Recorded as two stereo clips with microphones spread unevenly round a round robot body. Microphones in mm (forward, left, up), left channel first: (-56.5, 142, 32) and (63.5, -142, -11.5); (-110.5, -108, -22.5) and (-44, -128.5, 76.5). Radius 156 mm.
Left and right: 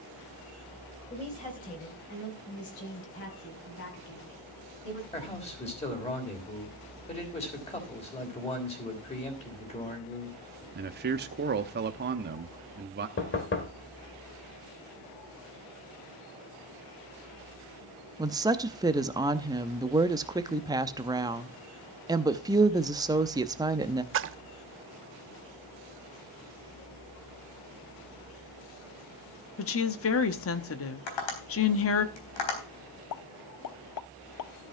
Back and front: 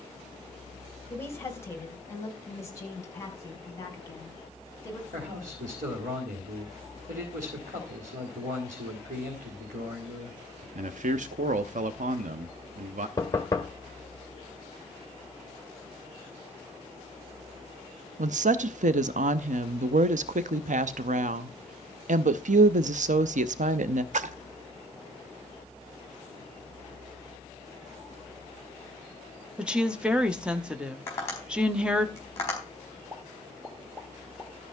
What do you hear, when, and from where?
1.1 s a woman speaking: 175° right, 3.5 m; by 5.0 s 160° left, 6 m
5.1 s a man speaking: 40° left, 3.5 m
10.8 s a man speaking: 35° right, 0.8 m
13.2 s knocking: 170° left, 1.8 m
18.2 s a woman speaking: 35° right, 0.7 m
24.1 s a splash: 35° right, 0.5 m
29.6 s a woman speaking: 155° left, 1.0 m
31.1 s tapping: 130° left, 4 m
33.1 s a pop: 80° left, 0.7 m